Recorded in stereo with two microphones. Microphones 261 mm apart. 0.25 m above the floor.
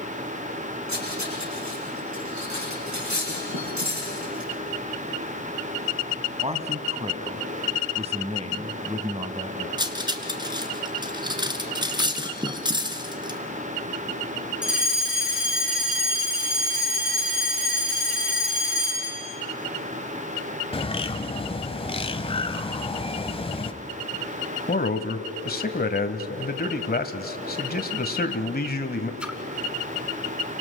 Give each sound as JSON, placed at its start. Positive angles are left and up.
{"t": 0.9, "sound": "cutlery clinking", "side_deg": -85, "distance_m": 7.5}
{"t": 6.4, "sound": "a man speaking", "side_deg": -20, "distance_m": 1.7}
{"t": 9.8, "sound": "cutlery clinking", "side_deg": -15, "distance_m": 1.6}
{"t": 14.6, "sound": "a fire alarm", "side_deg": -55, "distance_m": 5.0}
{"t": 20.7, "sound": "a bird", "side_deg": 20, "distance_m": 1.0}
{"t": 24.7, "sound": "a man speaking", "side_deg": 35, "distance_m": 1.3}
{"t": 29.2, "sound": "a splash", "side_deg": -5, "distance_m": 1.4}